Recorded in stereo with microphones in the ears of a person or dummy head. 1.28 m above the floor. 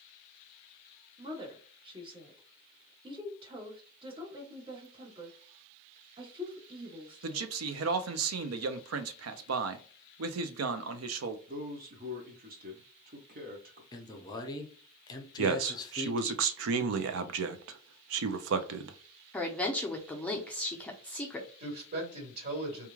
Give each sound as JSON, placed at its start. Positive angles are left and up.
{"t": 1.2, "sound": "a woman speaking", "side_deg": -35, "distance_m": 1.5}
{"t": 7.2, "sound": "a man speaking", "side_deg": -75, "distance_m": 0.5}
{"t": 11.5, "sound": "a man speaking", "side_deg": -40, "distance_m": 0.6}
{"t": 13.9, "sound": "a man speaking", "side_deg": 25, "distance_m": 0.6}
{"t": 15.4, "sound": "a man speaking", "side_deg": -80, "distance_m": 0.5}
{"t": 19.3, "sound": "a woman speaking", "side_deg": 5, "distance_m": 0.6}
{"t": 21.6, "sound": "a man speaking", "side_deg": -50, "distance_m": 1.6}